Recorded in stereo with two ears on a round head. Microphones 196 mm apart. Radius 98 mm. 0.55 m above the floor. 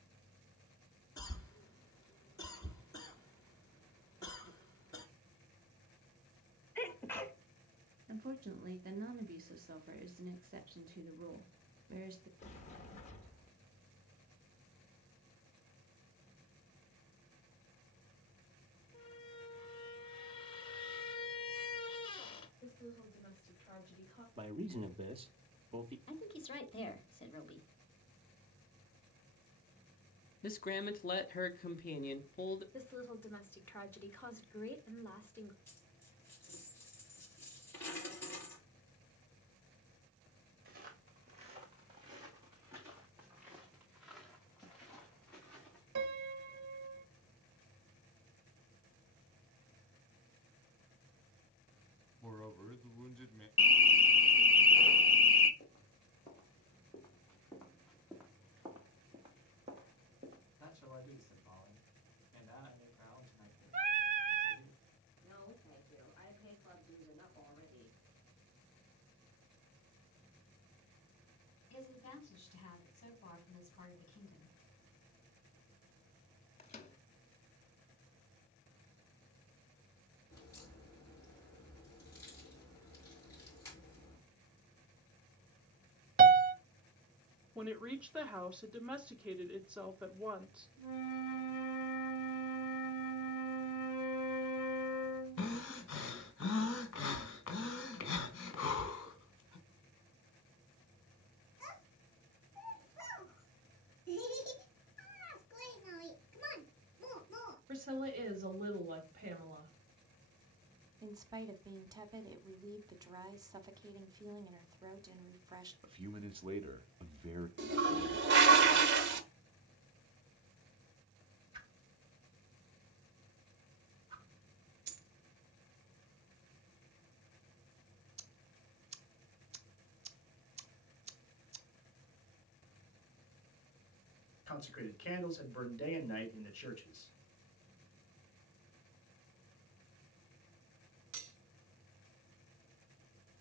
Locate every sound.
1.2 s a cough: 15° left (ahead or behind), 1.4 m
6.8 s a sneeze: 10° left (ahead or behind), 0.6 m
8.1 s a woman speaking: 40° right (ahead or behind), 0.8 m
12.4 s a sliding door: 30° left (ahead or behind), 1.0 m
18.9 s a squeak: 25° left (ahead or behind), 0.6 m
22.6 s a woman speaking: 20° left (ahead or behind), 3 m
24.4 s a man speaking: 25° right (ahead or behind), 0.7 m
26.1 s a woman speaking: 25° left (ahead or behind), 1.3 m
30.4 s a man speaking: 40° left (ahead or behind), 0.9 m
32.7 s a woman speaking: 10° left (ahead or behind), 1.4 m
35.7 s a dropped coin: 10° left (ahead or behind), 3.5 m
40.6 s footsteps: 40° right (ahead or behind), 1.7 m; by 45.9 s 5° left (ahead or behind), 4 m
46.0 s a piano: 70° right (ahead or behind), 0.9 m
52.2 s a man speaking: 5° left (ahead or behind), 1.1 m
53.6 s an alarm: 25° left (ahead or behind), 0.8 m
55.6 s footsteps: 30° left (ahead or behind), 2.5 m; by 60.4 s 40° right (ahead or behind), 2 m
60.6 s a man speaking: 15° left (ahead or behind), 5 m
63.7 s singing: 35° right (ahead or behind), 0.7 m
65.2 s a woman speaking: 20° left (ahead or behind), 4 m
71.7 s a woman speaking: 35° left (ahead or behind), 5 m
76.6 s a microwave: 30° left (ahead or behind), 1.0 m
80.3 s a crack: 10° left (ahead or behind), 5 m
86.2 s a piano: 35° right (ahead or behind), 0.5 m
87.5 s a woman speaking: 5° right (ahead or behind), 1.2 m
90.8 s a flute: 20° left (ahead or behind), 5.5 m
95.4 s breathing: 60° left (ahead or behind), 1.3 m
101.6 s a child speaking: 15° left (ahead or behind), 4.5 m
107.7 s a woman speaking: 40° right (ahead or behind), 1.6 m
111.0 s a woman speaking: 20° right (ahead or behind), 0.7 m
115.8 s a man speaking: 25° right (ahead or behind), 0.6 m
117.6 s a toilet flushing: 50° right (ahead or behind), 0.9 m
121.5 s a whoosh: 20° right (ahead or behind), 1.3 m
124.9 s a dropped coin: 50° right (ahead or behind), 1.0 m
128.2 s ticking: 30° right (ahead or behind), 0.7 m
134.5 s a man speaking: 35° left (ahead or behind), 2 m
141.1 s cutlery clinking: 65° right (ahead or behind), 1.0 m